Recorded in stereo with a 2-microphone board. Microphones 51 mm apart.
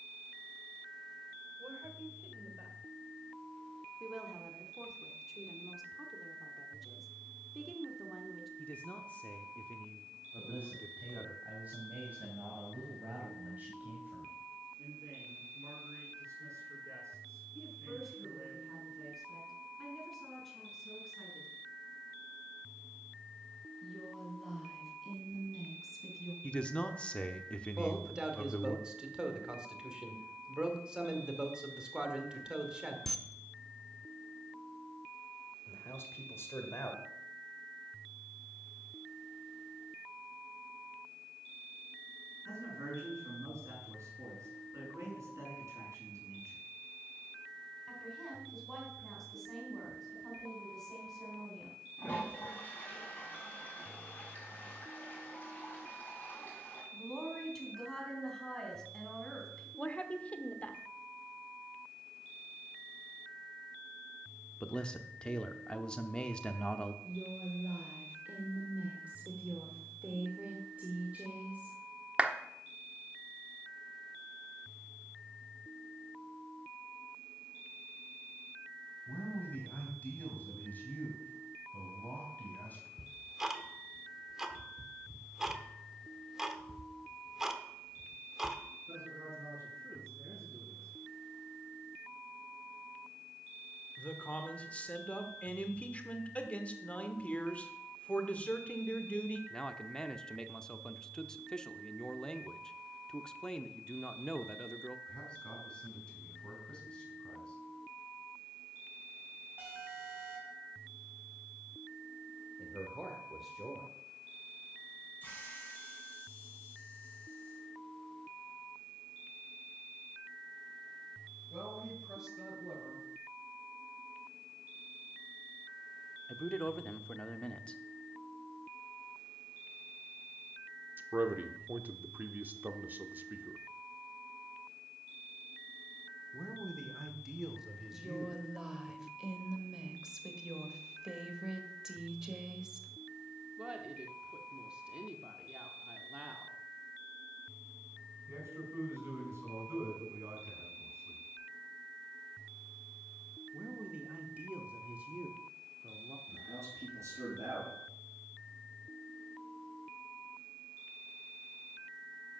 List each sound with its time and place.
1.6 s a woman speaking: 50° right (ahead or behind), 2 m
4.0 s a woman speaking: centre (ahead or behind), 1.5 m
8.6 s a man speaking: 30° left (ahead or behind), 0.8 m
10.4 s a man speaking: 35° right (ahead or behind), 2.5 m
14.8 s a man speaking: 70° right (ahead or behind), 6.5 m
17.6 s a woman speaking: centre (ahead or behind), 5 m
23.8 s a woman speaking: centre (ahead or behind), 3.5 m
26.4 s a man speaking: 25° left (ahead or behind), 0.9 m
27.8 s a man speaking: 15° right (ahead or behind), 1.9 m
33.1 s a camera shutter: 5° left (ahead or behind), 0.9 m
35.7 s a man speaking: 55° left (ahead or behind), 1.8 m
42.5 s a man speaking: 70° right (ahead or behind), 6.5 m
47.9 s a woman speaking: 10° left (ahead or behind), 3.5 m
52.0 s a toilet flushing: 35° left (ahead or behind), 5 m
56.9 s a woman speaking: 10° left (ahead or behind), 3 m
59.8 s a woman speaking: 25° left (ahead or behind), 1.2 m
64.6 s a man speaking: 20° left (ahead or behind), 0.7 m
67.0 s a woman speaking: 30° right (ahead or behind), 1.8 m
72.2 s a clap: 25° right (ahead or behind), 1.1 m
79.1 s a man speaking: 35° left (ahead or behind), 3.5 m
83.0 s ticking: 10° right (ahead or behind), 1.0 m
88.9 s a man speaking: 70° right (ahead or behind), 6 m
94.0 s a man speaking: 30° left (ahead or behind), 1.3 m
99.5 s a man speaking: 15° left (ahead or behind), 0.7 m
105.1 s a man speaking: 20° left (ahead or behind), 4 m
109.6 s an alarm: 40° right (ahead or behind), 5 m
112.6 s a man speaking: centre (ahead or behind), 1.4 m
115.2 s a hiss: 30° left (ahead or behind), 4.5 m
121.5 s a woman speaking: 10° right (ahead or behind), 6 m
126.3 s a man speaking: 20° left (ahead or behind), 0.7 m
131.0 s a man speaking: 35° right (ahead or behind), 0.9 m
136.3 s a man speaking: 10° right (ahead or behind), 1.2 m
137.9 s a woman speaking: 10° right (ahead or behind), 1.8 m
143.6 s a woman speaking: 20° right (ahead or behind), 1.1 m
148.3 s a man speaking: 60° right (ahead or behind), 5 m
153.5 s a man speaking: 30° right (ahead or behind), 1.0 m
156.3 s a man speaking: 75° right (ahead or behind), 6.5 m